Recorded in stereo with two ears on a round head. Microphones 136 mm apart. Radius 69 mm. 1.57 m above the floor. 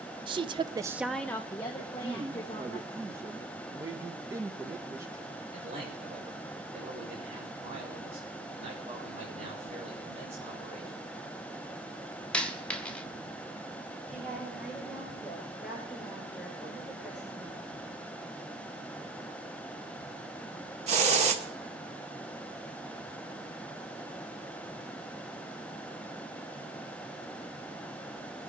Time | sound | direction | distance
0.3 | a woman speaking | 35° right (ahead or behind) | 0.9 m
1.8 | a man speaking | 20° right (ahead or behind) | 0.6 m
5.5 | a man speaking | 40° right (ahead or behind) | 6.5 m
12.3 | a dropped coin | 10° left (ahead or behind) | 1.2 m
14.1 | a woman speaking | 5° right (ahead or behind) | 6 m
20.9 | a hiss | 45° right (ahead or behind) | 1.9 m